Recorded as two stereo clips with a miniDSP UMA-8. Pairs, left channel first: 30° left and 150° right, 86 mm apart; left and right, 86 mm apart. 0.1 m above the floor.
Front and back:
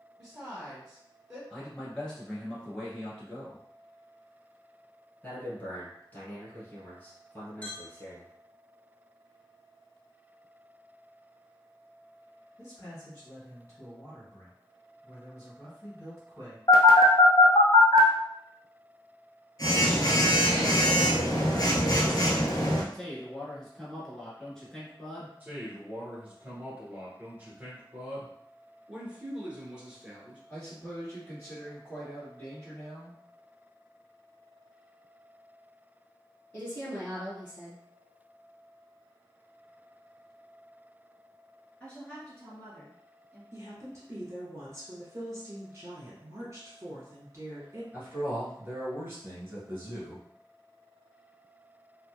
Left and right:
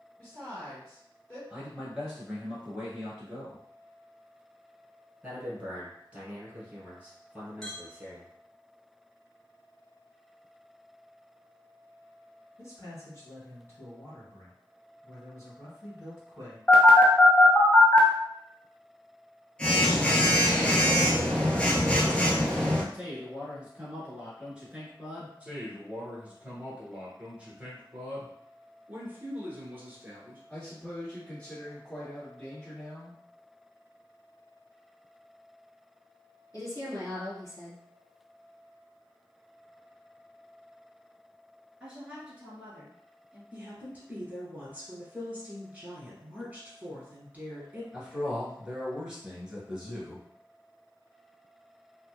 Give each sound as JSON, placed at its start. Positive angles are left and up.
{"t": 0.2, "sound": "a woman speaking", "azimuth_deg": 125, "distance_m": 1.8}
{"t": 1.5, "sound": "a man speaking", "azimuth_deg": -35, "distance_m": 1.1}
{"t": 5.2, "sound": "a man speaking", "azimuth_deg": -20, "distance_m": 1.7}
{"t": 7.6, "sound": "a clink", "azimuth_deg": 25, "distance_m": 0.6}
{"t": 12.6, "sound": "a man speaking", "azimuth_deg": 60, "distance_m": 2.0}
{"t": 16.7, "sound": "a phone buzzing", "azimuth_deg": 20, "distance_m": 0.6}
{"t": 22.9, "sound": "a man speaking", "azimuth_deg": -40, "distance_m": 1.1}
{"t": 25.4, "sound": "a man speaking", "azimuth_deg": -130, "distance_m": 1.3}
{"t": 28.9, "sound": "a man speaking", "azimuth_deg": -95, "distance_m": 1.1}
{"t": 30.5, "sound": "a man speaking", "azimuth_deg": 50, "distance_m": 1.8}
{"t": 36.5, "sound": "a woman speaking", "azimuth_deg": 80, "distance_m": 1.9}
{"t": 41.8, "sound": "a woman speaking", "azimuth_deg": -30, "distance_m": 1.4}
{"t": 43.5, "sound": "a woman speaking", "azimuth_deg": -145, "distance_m": 1.3}
{"t": 47.9, "sound": "a man speaking", "azimuth_deg": -160, "distance_m": 1.1}